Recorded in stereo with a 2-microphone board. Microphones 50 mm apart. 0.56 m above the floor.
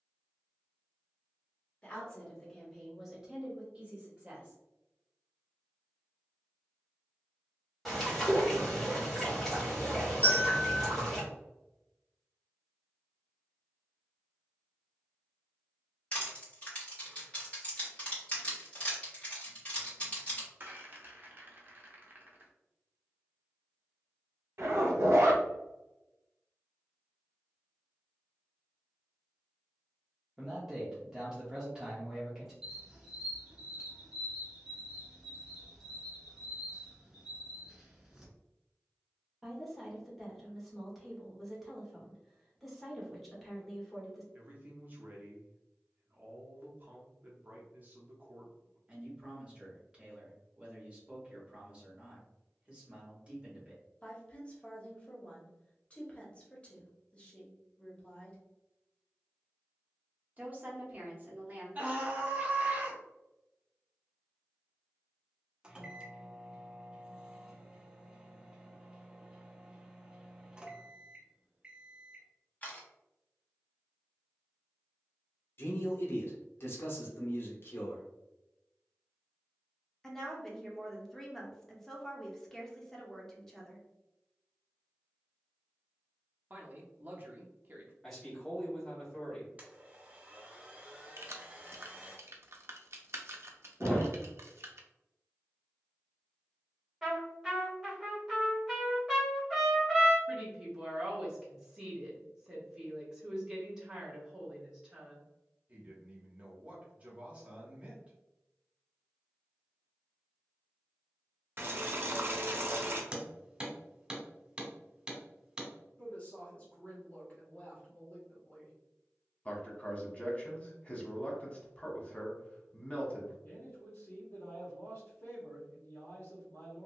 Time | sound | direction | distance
1.8 | a woman speaking | 25° left (ahead or behind) | 1.2 m
7.8 | a bird | 5° left (ahead or behind) | 1.7 m
10.2 | a bell | 35° left (ahead or behind) | 1.2 m
16.1 | crushing | 25° left (ahead or behind) | 1.7 m
20.6 | a rattle | 40° right (ahead or behind) | 0.7 m
24.6 | a zipper | 65° right (ahead or behind) | 1.0 m
30.4 | a man speaking | 5° right (ahead or behind) | 0.9 m
32.6 | a squeak | 10° right (ahead or behind) | 1.0 m
39.4 | a woman speaking | centre (ahead or behind) | 1.4 m
44.3 | a man speaking | 35° right (ahead or behind) | 0.8 m
48.9 | a man speaking | 20° right (ahead or behind) | 1.5 m
54.0 | a woman speaking | 25° left (ahead or behind) | 1.0 m
60.4 | a woman speaking | 35° right (ahead or behind) | 1.1 m
61.8 | a scream | 35° right (ahead or behind) | 1.1 m
65.6 | a microwave | 15° right (ahead or behind) | 0.7 m
72.6 | a camera shutter | 30° left (ahead or behind) | 1.0 m
75.6 | a man speaking | 50° left (ahead or behind) | 1.1 m
80.0 | a woman speaking | 10° left (ahead or behind) | 0.9 m
86.5 | a man speaking | 35° right (ahead or behind) | 0.8 m
88.0 | a man speaking | 5° left (ahead or behind) | 1.7 m
89.6 | a blender | 30° right (ahead or behind) | 0.8 m
91.2 | keys jangling | 60° right (ahead or behind) | 0.5 m
93.8 | a thud | 25° left (ahead or behind) | 1.8 m
97.0 | a trumpet | 5° right (ahead or behind) | 1.7 m
100.3 | a woman speaking | 10° right (ahead or behind) | 1.4 m
105.7 | a man speaking | 25° right (ahead or behind) | 1.3 m
111.6 | boiling | 45° right (ahead or behind) | 0.6 m
113.1 | hammering | 20° right (ahead or behind) | 1.1 m
116.0 | a woman speaking | 30° left (ahead or behind) | 1.6 m
119.5 | a man speaking | 25° left (ahead or behind) | 0.9 m
123.4 | a man speaking | 45° left (ahead or behind) | 1.4 m